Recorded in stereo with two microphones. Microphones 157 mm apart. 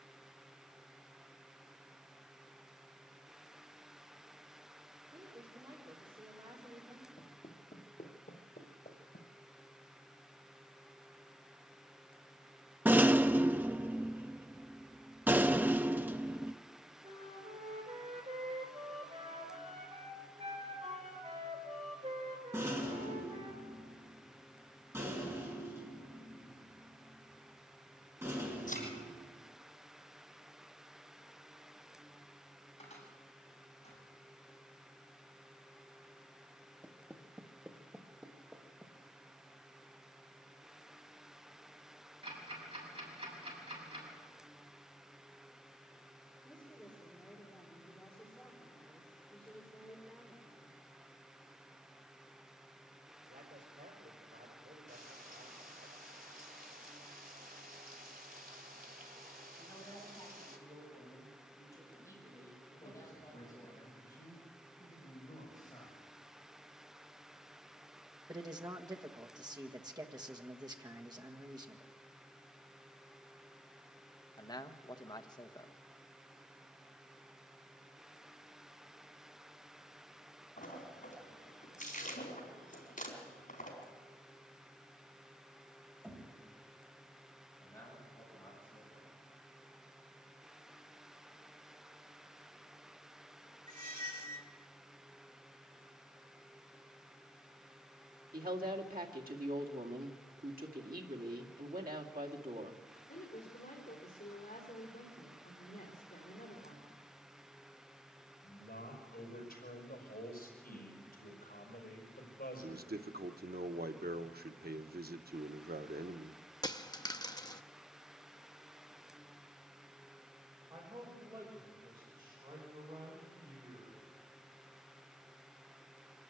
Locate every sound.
5.1 s a woman speaking: 30° right (ahead or behind), 3 m
7.2 s footsteps: 40° left (ahead or behind), 2.5 m; by 9.3 s 65° left (ahead or behind), 2.5 m
12.8 s a rattle: 10° right (ahead or behind), 0.5 m
17.0 s a flute: 45° right (ahead or behind), 4.5 m
22.5 s a rattle: 15° right (ahead or behind), 5 m
28.7 s a thud: 55° left (ahead or behind), 6.5 m
32.8 s a cupboard door: 45° left (ahead or behind), 7.5 m
36.8 s footsteps: 15° right (ahead or behind), 1.3 m; by 39.0 s 10° right (ahead or behind), 3 m
42.2 s ticking: 40° right (ahead or behind), 6.5 m
46.4 s a woman speaking: 5° left (ahead or behind), 4 m
53.3 s a man speaking: 70° right (ahead or behind), 5.5 m
54.9 s frying: 80° right, 3 m
59.6 s a woman speaking: 20° left (ahead or behind), 9 m
62.8 s a man speaking: 25° left (ahead or behind), 6.5 m
68.3 s a man speaking: 25° right (ahead or behind), 1.4 m
74.4 s a man speaking: 25° left (ahead or behind), 1.1 m
80.6 s a splash: 60° left (ahead or behind), 4.5 m
86.0 s knocking: 10° right (ahead or behind), 4 m
87.6 s a man speaking: 15° left (ahead or behind), 7.5 m
93.7 s a squeak: 65° right (ahead or behind), 3 m
98.3 s a woman speaking: 65° right (ahead or behind), 2 m
103.1 s a woman speaking: 70° left (ahead or behind), 3.5 m
108.4 s a man speaking: 75° left (ahead or behind), 5.5 m
112.6 s a man speaking: 80° right, 0.9 m
116.6 s a dropped coin: 25° left (ahead or behind), 0.6 m
120.7 s a man speaking: 30° right (ahead or behind), 5 m